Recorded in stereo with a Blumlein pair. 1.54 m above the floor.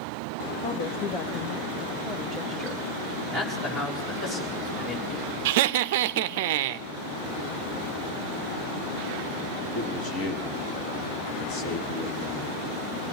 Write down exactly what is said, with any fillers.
Oh, there's the vacuum. Oh, the gesture. That's the house that this is went into. It was you that saved me.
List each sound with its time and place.
0.6 s a woman speaking: 50° left, 2.5 m; by 2.9 s straight ahead, 2.5 m
3.3 s a man speaking: 30° left, 6.5 m
5.5 s laughter: 50° right, 0.7 m
9.8 s a man speaking: 40° left, 4.5 m